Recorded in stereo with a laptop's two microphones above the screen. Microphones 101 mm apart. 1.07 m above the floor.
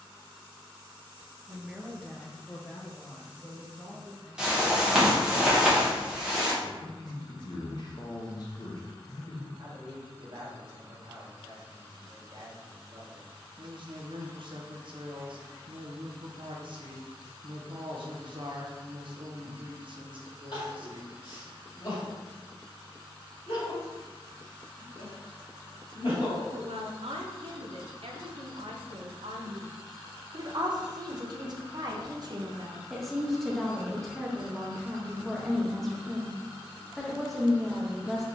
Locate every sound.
1.5 s a woman speaking: 20° right (ahead or behind), 0.6 m; by 5.4 s 70° left (ahead or behind), 1.9 m
4.4 s a whoosh: 10° right (ahead or behind), 0.7 m
6.6 s a man speaking: 45° left (ahead or behind), 0.6 m
9.6 s a man speaking: 55° right (ahead or behind), 1.3 m
13.6 s a woman speaking: 60° right (ahead or behind), 0.7 m
20.5 s crying: 65° left (ahead or behind), 1.8 m
26.5 s a woman speaking: 85° right, 0.6 m
30.3 s a woman speaking: 45° right (ahead or behind), 0.7 m
32.9 s a woman speaking: centre (ahead or behind), 1.0 m